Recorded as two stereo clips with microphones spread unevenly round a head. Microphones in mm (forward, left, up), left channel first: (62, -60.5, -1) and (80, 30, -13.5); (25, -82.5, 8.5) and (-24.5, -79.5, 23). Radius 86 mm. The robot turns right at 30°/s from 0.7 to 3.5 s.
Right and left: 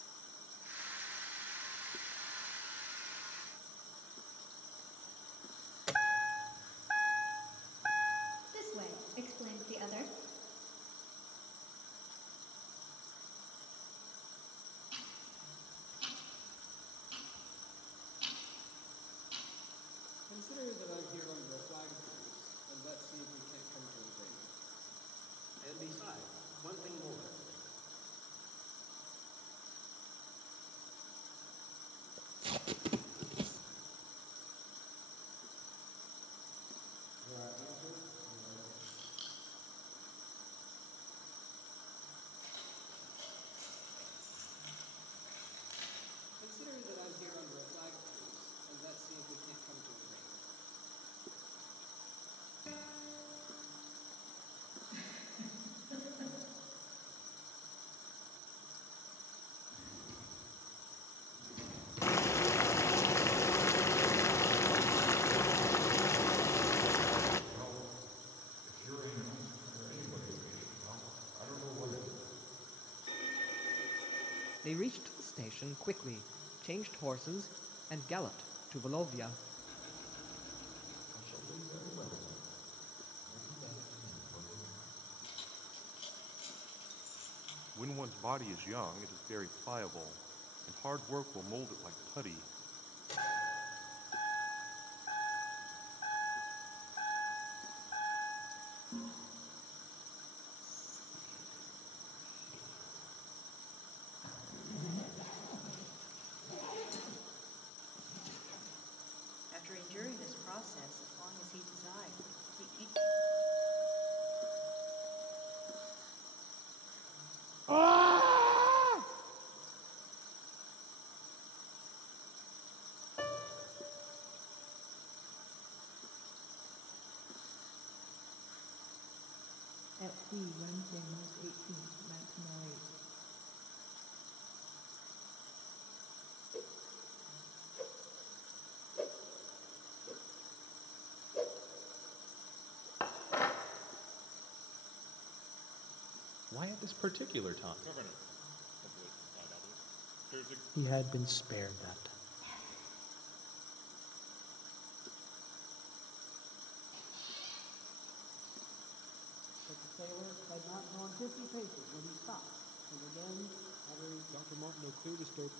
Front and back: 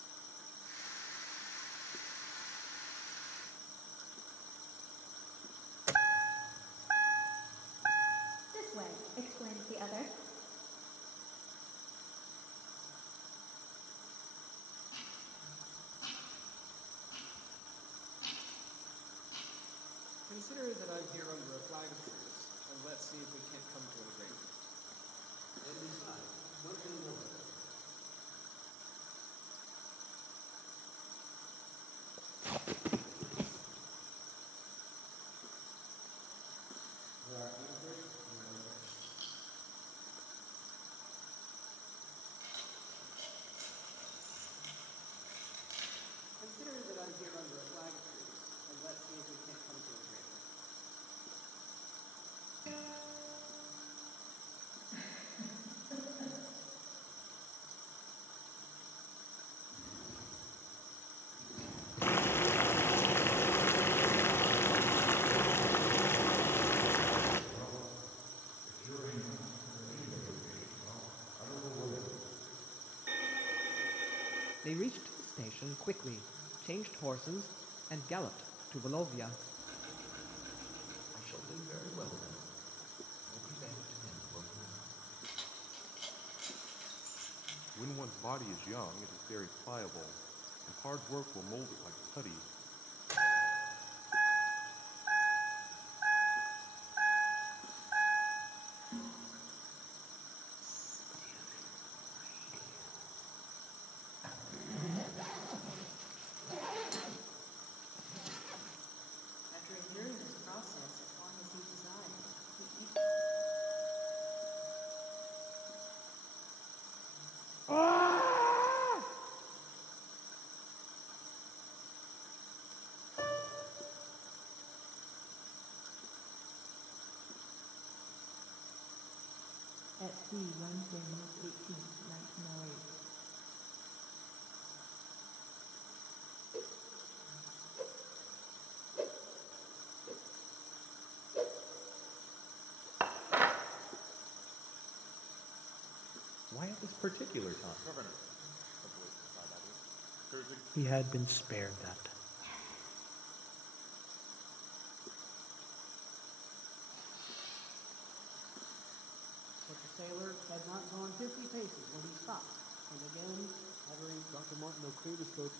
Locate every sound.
5.9 s a chime: 150° left, 0.6 m
8.5 s a woman speaking: 100° left, 2 m
14.9 s ticking: 60° left, 6 m
20.3 s a man speaking: 160° right, 2 m
25.6 s a man speaking: 5° left, 5 m
32.2 s tape being pulled: 120° left, 0.6 m
37.2 s a man speaking: 125° left, 3.5 m
38.8 s keys jangling: 105° left, 8 m
42.4 s keys jangling: 150° left, 5.5 m
46.4 s a man speaking: 85° left, 2.5 m
52.7 s a guitar: straight behind, 3 m
54.9 s a giggle: 80° left, 7.5 m
59.7 s a drawer: 50° left, 9 m
62.0 s boiling: 40° right, 1.2 m
67.5 s a man speaking: 40° left, 6 m
73.1 s a violin: 145° right, 1.7 m
74.6 s a man speaking: 10° right, 0.6 m
79.6 s ticking: 170° right, 3.5 m
81.1 s a man speaking: 80° right, 5 m
85.2 s keys jangling: 105° right, 5.5 m
87.8 s a man speaking: 20° left, 0.8 m
93.1 s a chime: 155° right, 5 m
98.9 s a toilet flushing: 150° left, 6 m
100.6 s whispering: 110° right, 8 m
104.5 s a zipper: 105° right, 1.5 m
109.5 s a woman speaking: 15° right, 3.5 m
113.0 s a clink: 90° left, 0.5 m
117.7 s a scream: 50° left, 0.6 m
123.2 s a piano: 30° right, 4 m
130.0 s a woman speaking: 110° left, 1.3 m
136.5 s a whoosh: 175° right, 1.2 m
143.0 s dishes clattering: 160° right, 1.0 m
146.5 s a man speaking: 40° left, 1.0 m
147.8 s a man speaking: 120° left, 1.0 m
150.8 s a man speaking: 55° right, 0.7 m
152.4 s whispering: 145° left, 1.7 m
156.9 s a squeak: 35° left, 6.5 m
159.7 s a man speaking: 170° right, 1.7 m
164.3 s a man speaking: 110° left, 0.7 m